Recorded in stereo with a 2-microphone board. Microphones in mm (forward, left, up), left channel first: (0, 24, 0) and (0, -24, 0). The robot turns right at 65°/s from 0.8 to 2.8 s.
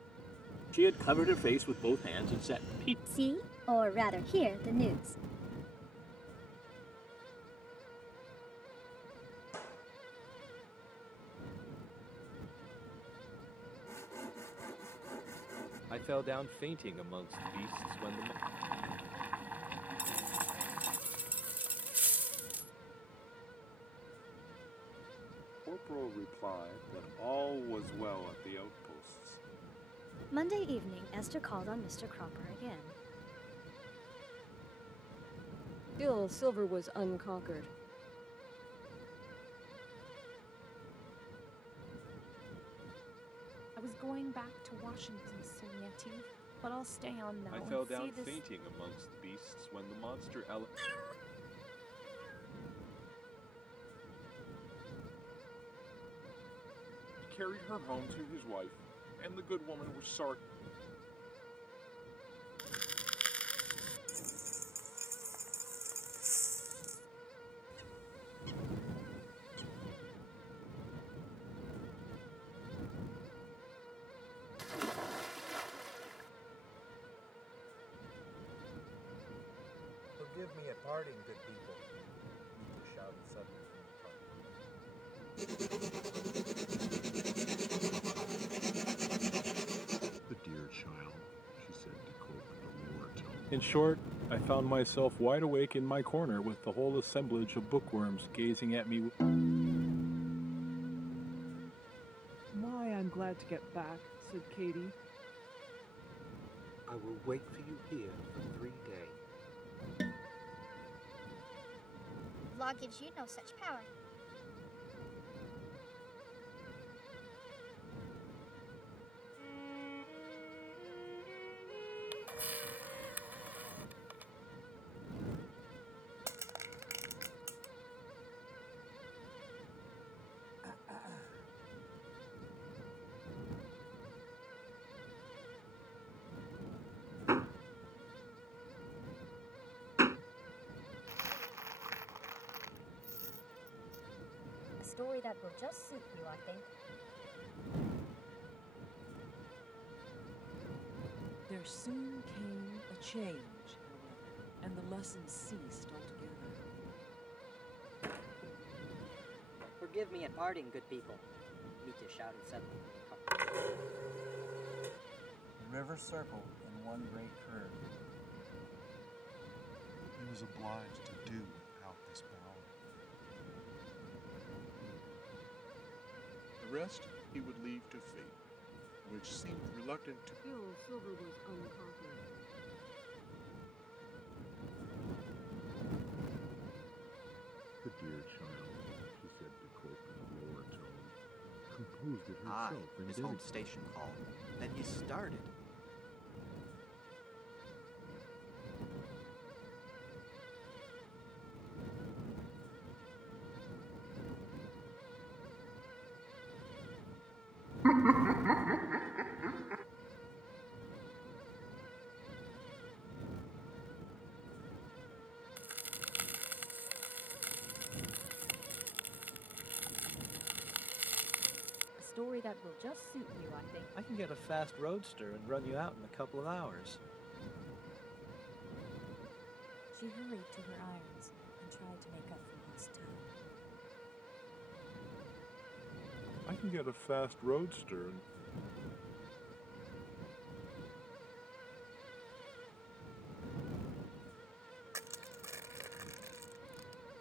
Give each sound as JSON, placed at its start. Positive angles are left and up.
{"t": 0.7, "sound": "a man speaking", "azimuth_deg": 65}
{"t": 3.1, "sound": "a woman speaking", "side_deg": 5}
{"t": 9.5, "sound": "a gunshot", "side_deg": 60}
{"t": 13.9, "sound": "sawing", "side_deg": 80}
{"t": 15.9, "sound": "a man speaking", "side_deg": -30}
{"t": 17.3, "sound": "boiling", "side_deg": -35}
{"t": 20.0, "sound": "a dropped coin", "side_deg": -35}
{"t": 25.7, "sound": "a man speaking", "side_deg": 65}
{"t": 30.3, "sound": "a woman speaking", "side_deg": 0}
{"t": 36.0, "sound": "a woman speaking", "side_deg": -5}
{"t": 43.8, "sound": "a woman speaking", "side_deg": -10}
{"t": 47.5, "sound": "a man speaking", "side_deg": -20}
{"t": 50.8, "sound": "a cat meowing", "side_deg": -5}
{"t": 57.2, "sound": "a man speaking", "side_deg": 35}
{"t": 62.6, "sound": "a crack", "side_deg": 25}
{"t": 64.1, "sound": "a dropped coin", "side_deg": -70}
{"t": 67.7, "sound": "a bird", "side_deg": 60}
{"t": 74.6, "sound": "a splash", "side_deg": -5}
{"t": 80.2, "sound": "a man speaking", "side_deg": -75}
{"t": 85.4, "sound": "writing", "side_deg": 5}
{"t": 90.3, "sound": "a man speaking", "side_deg": 20}
{"t": 93.5, "sound": "a man speaking", "side_deg": 50}
{"t": 99.2, "sound": "a piano", "side_deg": 80}
{"t": 102.5, "sound": "a woman speaking", "side_deg": -30}
{"t": 106.9, "sound": "a man speaking", "side_deg": -25}
{"t": 110.0, "sound": "a guitar", "side_deg": 0}
{"t": 112.5, "sound": "a woman speaking", "side_deg": 10}
{"t": 119.4, "sound": "a violin", "side_deg": 40}
{"t": 122.1, "sound": "a camera shutter", "side_deg": -40}
{"t": 126.3, "sound": "crushing", "side_deg": -85}
{"t": 130.6, "sound": "throat clearing", "side_deg": -65}
{"t": 137.3, "sound": "hammering", "side_deg": -85}
{"t": 141.1, "sound": "a dropped coin", "side_deg": -80}
{"t": 144.8, "sound": "a woman speaking", "side_deg": 60}
{"t": 151.5, "sound": "a woman speaking", "side_deg": -5}
{"t": 158.0, "sound": "a sliding door", "side_deg": -50}
{"t": 159.8, "sound": "a man speaking", "side_deg": -20}
{"t": 163.3, "sound": "a drill", "side_deg": -50}
{"t": 165.6, "sound": "a man speaking", "side_deg": -90}
{"t": 170.2, "sound": "a man speaking", "side_deg": -5}
{"t": 176.6, "sound": "a man speaking", "side_deg": 0}
{"t": 180.4, "sound": "a woman speaking", "side_deg": 30}
{"t": 187.8, "sound": "a man speaking", "side_deg": -40}
{"t": 192.4, "sound": "a man speaking", "side_deg": 10}
{"t": 207.8, "sound": "laughter", "side_deg": -35}
{"t": 215.6, "sound": "a crack", "side_deg": -40}
{"t": 222.0, "sound": "a woman speaking", "side_deg": -45}
{"t": 223.9, "sound": "a man speaking", "side_deg": 10}
{"t": 229.9, "sound": "a woman speaking", "side_deg": 65}
{"t": 236.5, "sound": "a man speaking", "side_deg": 45}
{"t": 244.9, "sound": "crushing", "side_deg": -80}